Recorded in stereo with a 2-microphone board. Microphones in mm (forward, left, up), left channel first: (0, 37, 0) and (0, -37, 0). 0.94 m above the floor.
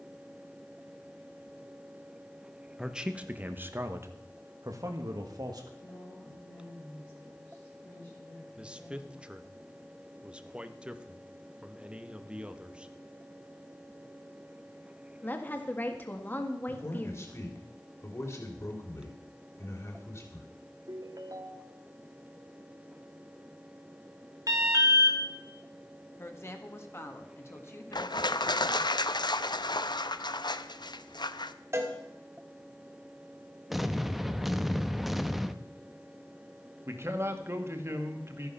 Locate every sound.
2.8 s a man speaking: 5° right (ahead or behind), 1.1 m; by 5.7 s 60° right (ahead or behind), 1.9 m
5.8 s a woman speaking: 35° left (ahead or behind), 8 m
8.6 s a man speaking: 15° right (ahead or behind), 1.0 m
15.2 s a woman speaking: 25° left (ahead or behind), 1.7 m
16.7 s a man speaking: 40° left (ahead or behind), 3 m
20.9 s a ringtone: 50° right (ahead or behind), 1.0 m
24.5 s an alarm: 50° right (ahead or behind), 2 m
26.2 s a woman speaking: 35° left (ahead or behind), 1.6 m
27.9 s crushing: 75° left (ahead or behind), 0.6 m
31.7 s a cowbell: 40° right (ahead or behind), 1.9 m
33.7 s an explosion: centre (ahead or behind), 0.7 m
36.9 s a man speaking: 35° right (ahead or behind), 1.6 m